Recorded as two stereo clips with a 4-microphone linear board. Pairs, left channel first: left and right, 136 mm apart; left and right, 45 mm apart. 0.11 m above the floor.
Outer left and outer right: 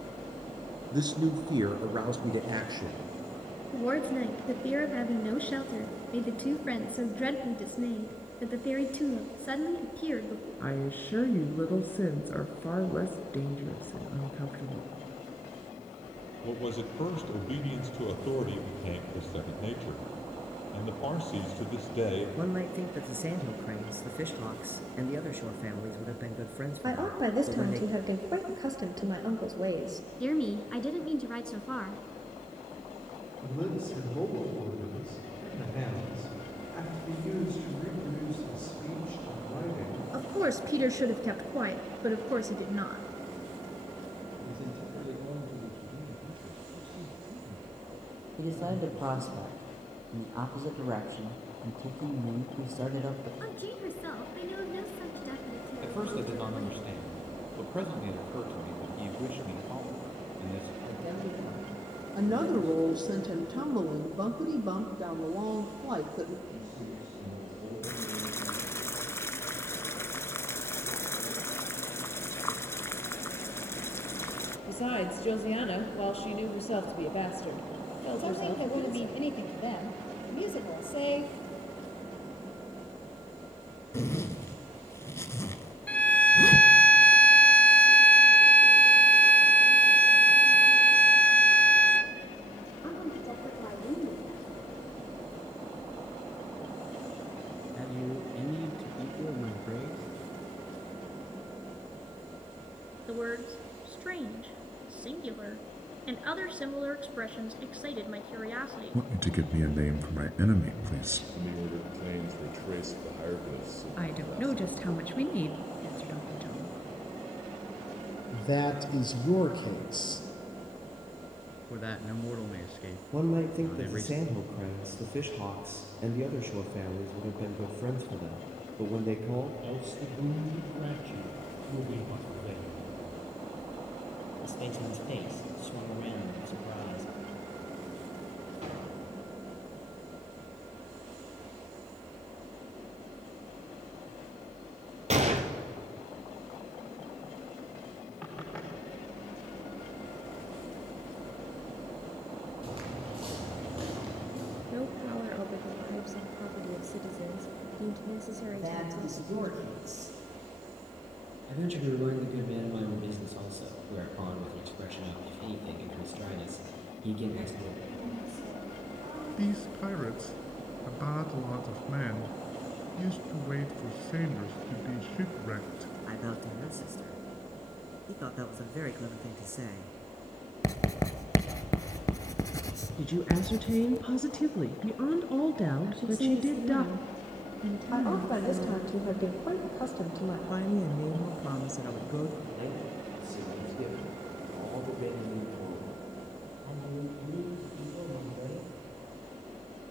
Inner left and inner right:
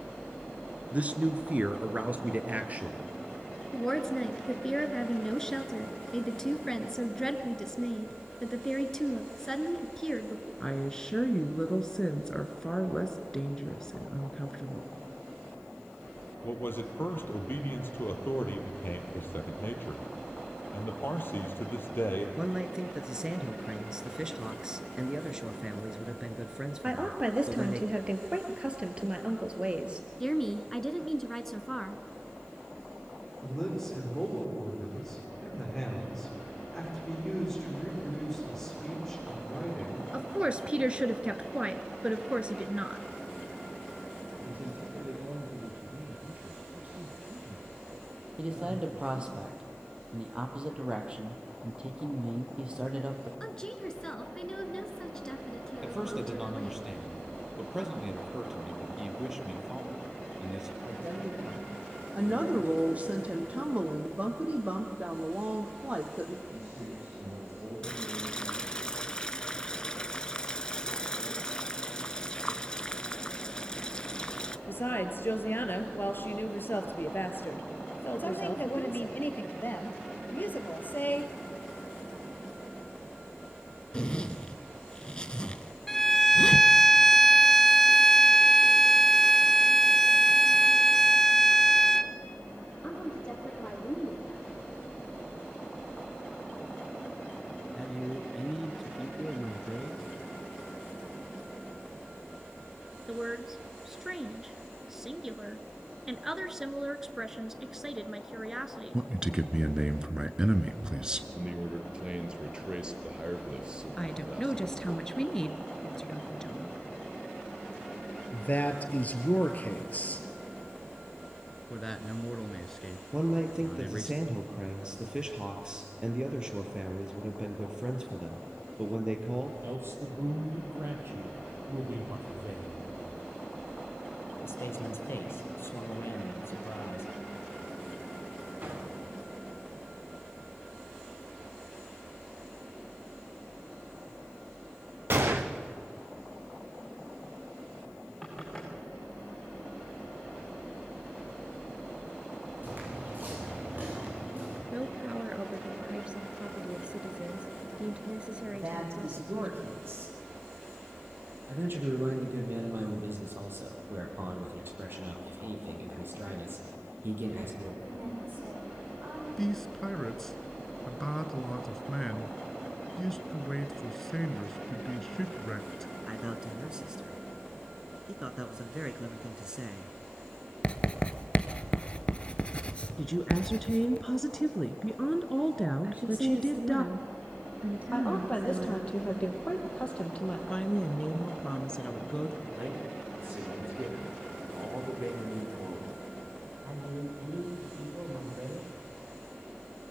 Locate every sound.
0.9 s a man speaking: 30° right (ahead or behind), 1.6 m
3.7 s a woman speaking: 10° left (ahead or behind), 1.9 m
10.6 s a woman speaking: 15° left (ahead or behind), 1.9 m
16.4 s a man speaking: 50° left (ahead or behind), 2.5 m
22.4 s a man speaking: 15° right (ahead or behind), 1.4 m
26.8 s a woman speaking: 25° right (ahead or behind), 2.5 m
30.2 s a woman speaking: 5° left (ahead or behind), 1.2 m
33.4 s a man speaking: 10° left (ahead or behind), 8 m
40.1 s a woman speaking: 25° right (ahead or behind), 1.4 m
44.4 s a man speaking: 40° right (ahead or behind), 2.5 m
48.4 s a man speaking: 25° right (ahead or behind), 3 m
53.4 s a woman speaking: 15° left (ahead or behind), 1.5 m
55.8 s a man speaking: 10° right (ahead or behind), 3 m
60.8 s a man speaking: 50° right (ahead or behind), 5 m
62.1 s a woman speaking: 30° right (ahead or behind), 3.5 m
66.5 s a man speaking: 80° right, 7.5 m
67.8 s boiling: 20° left (ahead or behind), 0.6 m
74.7 s a woman speaking: 50° left (ahead or behind), 2.5 m
78.2 s a woman speaking: 45° left (ahead or behind), 2.5 m
83.9 s a zipper: 20° left (ahead or behind), 1.2 m
85.9 s a violin: 10° left (ahead or behind), 1.1 m
92.8 s a woman speaking: 25° left (ahead or behind), 3.5 m
97.8 s a man speaking: centre (ahead or behind), 1.7 m
103.1 s a woman speaking: 10° right (ahead or behind), 1.2 m
108.9 s a man speaking: 20° right (ahead or behind), 1.1 m
111.3 s a man speaking: 20° right (ahead or behind), 2.0 m
114.0 s a woman speaking: 10° left (ahead or behind), 1.7 m
118.3 s a man speaking: 35° left (ahead or behind), 1.7 m
121.7 s a man speaking: 10° left (ahead or behind), 1.2 m
123.1 s a man speaking: 20° right (ahead or behind), 2.5 m
129.6 s a man speaking: 65° right (ahead or behind), 4.5 m
134.4 s a man speaking: 60° left (ahead or behind), 3 m
138.6 s a gunshot: 55° right (ahead or behind), 6 m
145.1 s a gunshot: 55° right (ahead or behind), 2.5 m
148.2 s knocking: 5° left (ahead or behind), 7 m
152.6 s footsteps: 45° right (ahead or behind), 9.5 m; by 154.6 s 40° right (ahead or behind), 11 m
154.7 s a woman speaking: 25° right (ahead or behind), 1.4 m
158.5 s a man speaking: 60° right (ahead or behind), 5.5 m
161.5 s a man speaking: 55° right (ahead or behind), 4 m
167.8 s a woman speaking: 55° right (ahead or behind), 10 m
169.4 s a man speaking: 10° left (ahead or behind), 1.2 m
176.1 s a man speaking: 20° right (ahead or behind), 1.2 m
180.6 s writing: 25° left (ahead or behind), 1.0 m
183.0 s a woman speaking: 5° left (ahead or behind), 1.2 m
185.8 s a woman speaking: 35° right (ahead or behind), 1.8 m
187.9 s a woman speaking: 25° left (ahead or behind), 3.5 m
190.5 s a woman speaking: 20° left (ahead or behind), 1.1 m
192.4 s a man speaking: 65° right (ahead or behind), 7.5 m
196.6 s a man speaking: 50° right (ahead or behind), 8.5 m